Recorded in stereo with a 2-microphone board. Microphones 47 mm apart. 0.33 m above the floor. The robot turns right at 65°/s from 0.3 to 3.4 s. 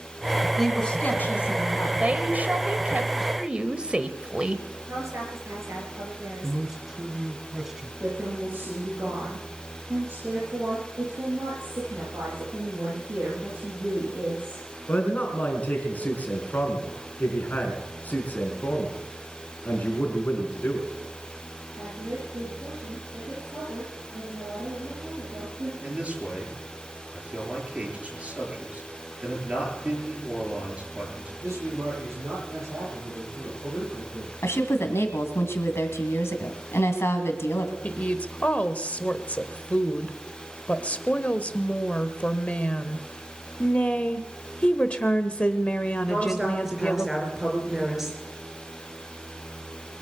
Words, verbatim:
Legal sketches and they shall be kept for you safely. No staff is passed out of public notice. Most true question. That they will soon be gone. Hence, therefore, it will not signify to anyone here what you do is. Well, I would not mind taking soothsaying from you, if you had soothsaying for me, and you would be willing to do it. In this way, I feel my cages with subjects that have not been demoralized by this remark is not as applicable to a political thing. She was at Naples when she was there two years ago, and I saw a good deal of it. It eats all sorts of food, but spoils more for man. Nay, he returns, said Mariana gently as a gift. Out of public notice.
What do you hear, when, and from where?
0.6 s a man speaking: 5° left, 2.5 m; by 1.9 s 90° left, 2.5 m
2.0 s a woman speaking: 130° right, 1.0 m; by 4.7 s 40° right, 1.0 m
4.9 s a woman speaking: 80° right, 5.5 m
6.4 s a man speaking: 10° right (ahead or behind), 2.5 m
8.0 s a woman speaking: 55° right (ahead or behind), 10 m
14.9 s a man speaking: 35° left (ahead or behind), 4 m
21.8 s a woman speaking: 60° right (ahead or behind), 8 m
25.8 s a man speaking: 30° right (ahead or behind), 6 m
31.4 s a man speaking: 80° right, 8.5 m
34.4 s a woman speaking: 65° left (ahead or behind), 2.5 m
37.8 s a woman speaking: 30° left (ahead or behind), 0.9 m
43.6 s a woman speaking: 25° left (ahead or behind), 0.9 m
46.1 s a woman speaking: 10° right (ahead or behind), 5 m